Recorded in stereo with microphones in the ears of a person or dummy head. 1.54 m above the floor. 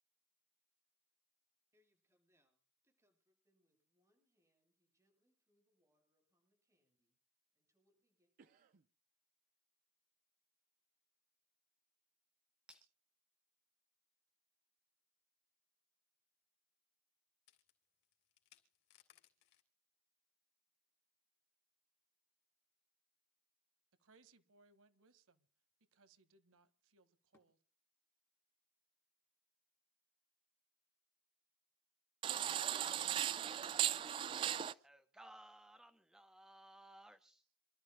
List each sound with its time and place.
1.7 s a man speaking: 15° right (ahead or behind), 5 m
3.4 s a woman speaking: 20° right (ahead or behind), 7.5 m
8.4 s a cough: 50° right (ahead or behind), 0.6 m
12.7 s breaking glass: 10° right (ahead or behind), 3.5 m
17.5 s a crack: 65° left (ahead or behind), 3 m
23.9 s a woman speaking: 80° right, 1.8 m
27.3 s a thud: 10° left (ahead or behind), 1.3 m
32.2 s a baby crying: 35° right (ahead or behind), 0.7 m
34.8 s singing: 5° right (ahead or behind), 0.8 m